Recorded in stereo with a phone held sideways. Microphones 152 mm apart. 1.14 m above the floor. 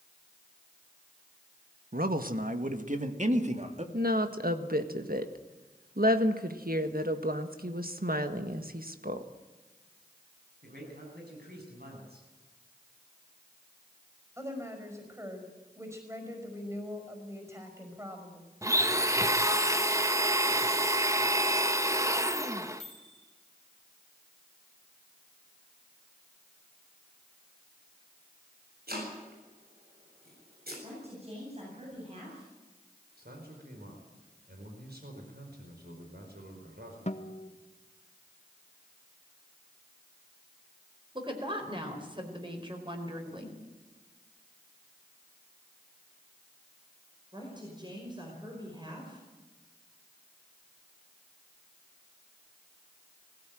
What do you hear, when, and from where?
1.9 s a man speaking: 70° right (ahead or behind), 1.4 m; by 3.8 s 45° right (ahead or behind), 2.5 m
3.9 s a woman speaking: 70° right (ahead or behind), 1.7 m
10.6 s a man speaking: 80° right, 8 m
14.4 s a woman speaking: 20° right (ahead or behind), 5.5 m
18.6 s a blender: 20° right (ahead or behind), 1.1 m
22.8 s a microwave: centre (ahead or behind), 6.5 m
28.9 s chopping: 80° right, 7.5 m
30.8 s a woman speaking: 40° right (ahead or behind), 8.5 m
33.2 s a man speaking: 85° right, 5 m
37.1 s a guitar: 45° left (ahead or behind), 1.4 m
41.1 s a woman speaking: 30° right (ahead or behind), 4.5 m
47.3 s a woman speaking: 30° right (ahead or behind), 5.5 m